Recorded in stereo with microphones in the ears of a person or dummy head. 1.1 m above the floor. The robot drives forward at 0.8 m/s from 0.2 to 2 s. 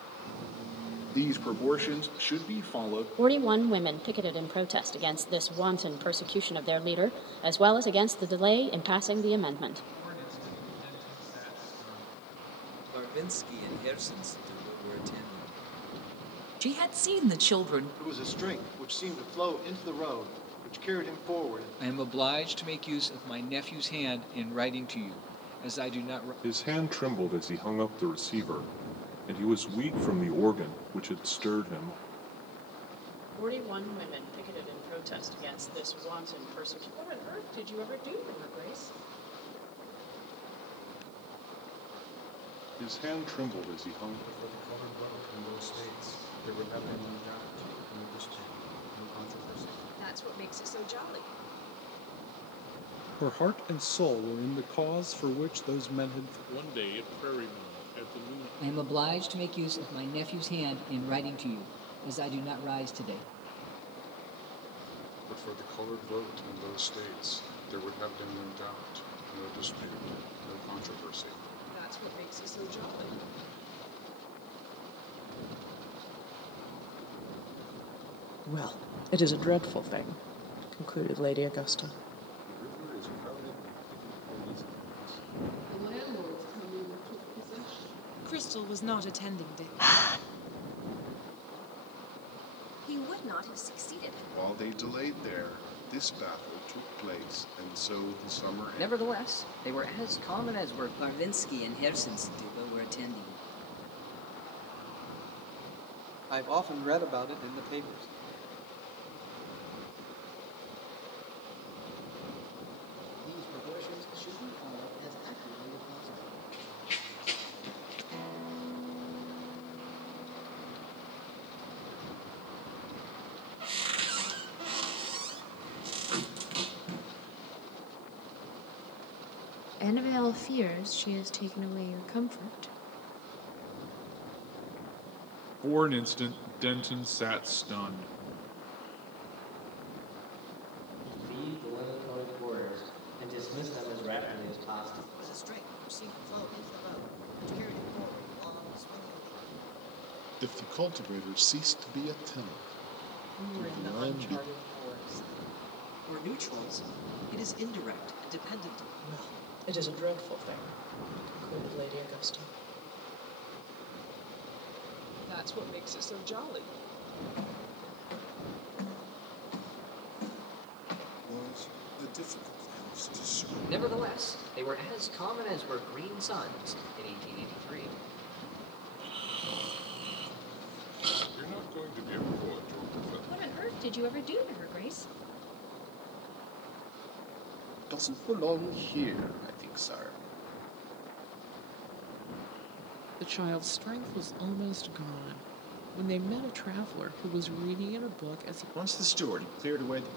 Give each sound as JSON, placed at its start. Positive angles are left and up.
{"t": 1.1, "sound": "a man speaking", "side_deg": 20, "distance_m": 1.0}
{"t": 3.2, "sound": "a woman speaking", "side_deg": -25, "distance_m": 0.8}
{"t": 9.9, "sound": "a man speaking", "side_deg": 70, "distance_m": 8.0}
{"t": 12.9, "sound": "a man speaking", "side_deg": -60, "distance_m": 1.3}
{"t": 16.6, "sound": "a woman speaking", "side_deg": -80, "distance_m": 0.9}
{"t": 18.0, "sound": "a man speaking", "side_deg": 5, "distance_m": 2.0}
{"t": 21.8, "sound": "a man speaking", "side_deg": 0, "distance_m": 1.0}
{"t": 26.4, "sound": "a man speaking", "side_deg": -5, "distance_m": 1.0}
{"t": 33.4, "sound": "a woman speaking", "side_deg": -20, "distance_m": 5.5}
{"t": 37.0, "sound": "a woman speaking", "side_deg": -20, "distance_m": 4.5}
{"t": 42.8, "sound": "a man speaking", "side_deg": -5, "distance_m": 1.8}
{"t": 44.2, "sound": "a man speaking", "side_deg": 70, "distance_m": 6.0}
{"t": 50.0, "sound": "a woman speaking", "side_deg": 60, "distance_m": 2.5}
{"t": 53.2, "sound": "a man speaking", "side_deg": 40, "distance_m": 0.5}
{"t": 56.5, "sound": "a man speaking", "side_deg": 45, "distance_m": 1.2}
{"t": 58.6, "sound": "a man speaking", "side_deg": -35, "distance_m": 1.3}
{"t": 65.3, "sound": "a man speaking", "side_deg": 25, "distance_m": 3.5}
{"t": 71.7, "sound": "a woman speaking", "side_deg": 65, "distance_m": 5.5}
{"t": 78.5, "sound": "a woman speaking", "side_deg": 25, "distance_m": 0.9}
{"t": 82.5, "sound": "a man speaking", "side_deg": -20, "distance_m": 5.0}
{"t": 85.7, "sound": "a woman speaking", "side_deg": -5, "distance_m": 7.0}
{"t": 88.2, "sound": "a woman speaking", "side_deg": 35, "distance_m": 0.8}
{"t": 89.8, "sound": "breathing", "side_deg": 15, "distance_m": 0.6}
{"t": 92.9, "sound": "a woman speaking", "side_deg": 85, "distance_m": 2.5}
{"t": 94.3, "sound": "a man speaking", "side_deg": 70, "distance_m": 2.0}
{"t": 98.8, "sound": "a man speaking", "side_deg": 15, "distance_m": 1.2}
{"t": 101.0, "sound": "a man speaking", "side_deg": 65, "distance_m": 1.8}
{"t": 106.3, "sound": "a man speaking", "side_deg": -30, "distance_m": 1.2}
{"t": 113.2, "sound": "a man speaking", "side_deg": 25, "distance_m": 7.5}
{"t": 116.5, "sound": "running footsteps", "side_deg": 30, "distance_m": 3.5}
{"t": 118.1, "sound": "a guitar", "side_deg": -5, "distance_m": 9.5}
{"t": 123.6, "sound": "a cupboard door", "side_deg": -25, "distance_m": 0.8}
{"t": 129.8, "sound": "a woman speaking", "side_deg": 60, "distance_m": 0.9}
{"t": 135.6, "sound": "a man speaking", "side_deg": -10, "distance_m": 0.7}
{"t": 141.1, "sound": "a man speaking", "side_deg": -25, "distance_m": 7.0}
{"t": 145.1, "sound": "a man speaking", "side_deg": 80, "distance_m": 3.5}
{"t": 150.4, "sound": "a man speaking", "side_deg": -45, "distance_m": 1.3}
{"t": 153.4, "sound": "a woman speaking", "side_deg": -15, "distance_m": 5.0}
{"t": 156.1, "sound": "a man speaking", "side_deg": 65, "distance_m": 5.5}
{"t": 159.0, "sound": "a woman speaking", "side_deg": -25, "distance_m": 3.5}
{"t": 165.3, "sound": "a woman speaking", "side_deg": -25, "distance_m": 1.3}
{"t": 167.4, "sound": "footsteps", "side_deg": 50, "distance_m": 7.0}
{"t": 171.2, "sound": "a man speaking", "side_deg": 65, "distance_m": 2.0}
{"t": 173.7, "sound": "a man speaking", "side_deg": -5, "distance_m": 3.5}
{"t": 178.9, "sound": "snoring", "side_deg": -25, "distance_m": 0.8}
{"t": 181.4, "sound": "a man speaking", "side_deg": 40, "distance_m": 4.0}
{"t": 183.3, "sound": "a woman speaking", "side_deg": 45, "distance_m": 1.8}
{"t": 187.9, "sound": "a man speaking", "side_deg": -15, "distance_m": 1.3}
{"t": 193.2, "sound": "a woman speaking", "side_deg": -45, "distance_m": 0.8}
{"t": 198.8, "sound": "a man speaking", "side_deg": -15, "distance_m": 1.6}